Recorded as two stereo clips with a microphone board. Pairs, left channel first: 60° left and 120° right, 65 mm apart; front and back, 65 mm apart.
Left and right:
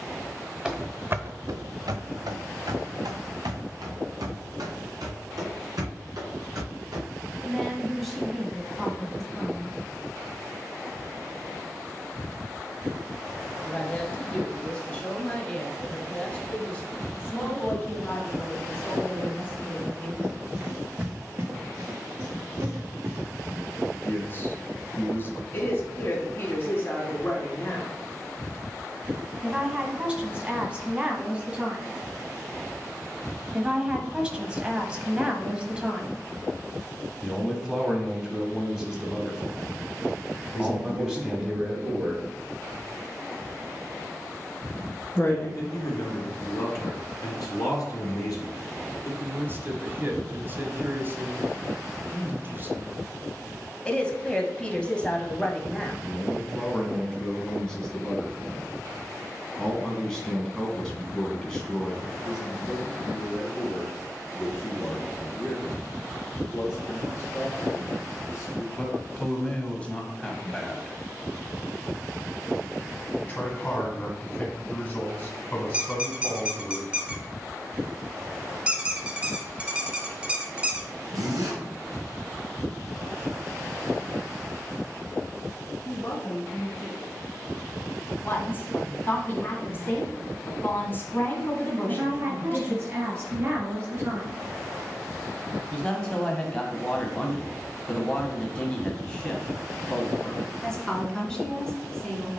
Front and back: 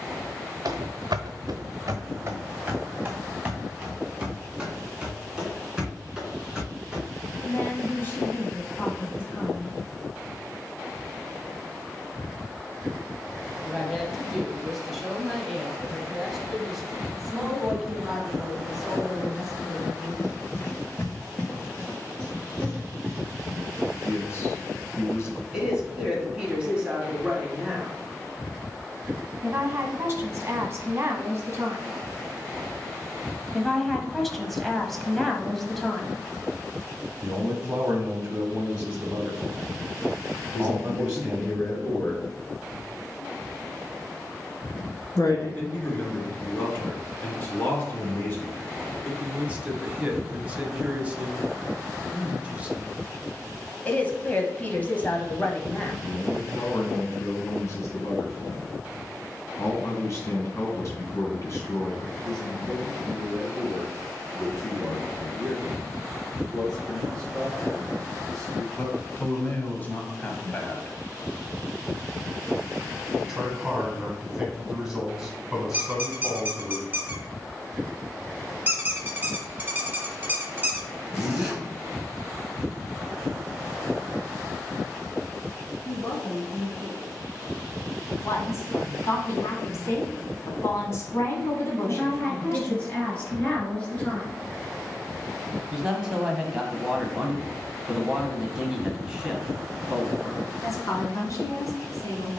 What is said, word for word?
Men hur ser du ett avbrott komma? Right to do is to show my heir that I can actually produce small molecule radical with the solar investigating unit. Yes, yours. It is clear that Peters is out of the running now. If I had questions to ask, now is the time. If I had questions to ask, now is the time. The only flower known to have wings is the butterfly. He's an understand he read or. Right. And you remember that he loved her and was lost in amazement. If he winced at the hit and said curiously, "When did you see her?" It is clear that Peters is out of the running now. The only flower known to have wings is the butterfly. All others stand helpless before the destroyer. Is important to me that or that you are here. What's pronounced doctor? Ptolomeo is not half bad. He tried hard not to think of the results of a sudden fall to the... We welcome you here. Once, when we thought we had them safe, the fawn sprang over the bushes. If I had questions to ask, now is the time. It was not until I had got the water going, for the water in the dinghy had been shipped, the boat broke. Has Polly come? She asked. Sable.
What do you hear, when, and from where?
0.7 s running footsteps: 160° left, 0.9 m; by 7.1 s 95° right, 5 m
7.4 s a woman speaking: 25° right, 1.5 m
13.6 s a woman speaking: 95° left, 1.5 m
17.1 s a woman speaking: 100° left, 1.9 m
20.2 s running footsteps: 50° right, 1.3 m; by 23.7 s 70° right, 4 m
24.0 s a man speaking: 20° left, 1.4 m
25.5 s a woman speaking: 105° left, 3 m
29.4 s a woman speaking: 175° left, 1.5 m
33.5 s a woman speaking: 80° right, 1.0 m
37.2 s a man speaking: 150° left, 1.2 m
40.5 s a man speaking: 60° right, 3 m
42.7 s writing: 15° left, 1.4 m
45.4 s a man speaking: 65° left, 3 m
49.2 s a man speaking: 130° right, 1.1 m
53.9 s a woman speaking: 10° left, 1.0 m
56.0 s a man speaking: 20° right, 2.5 m
62.2 s a man speaking: 65° left, 1.8 m
68.8 s a man speaking: 10° left, 1.2 m
73.2 s a man speaking: 105° left, 2 m
75.7 s a squeak: 175° right, 0.9 m
81.1 s a zipper: 100° right, 3.5 m
85.8 s a woman speaking: 40° left, 1.9 m
88.2 s a woman speaking: 15° left, 1.8 m
91.9 s a woman speaking: 70° right, 3 m
95.7 s a man speaking: 115° left, 1.3 m
100.6 s a woman speaking: 20° right, 1.7 m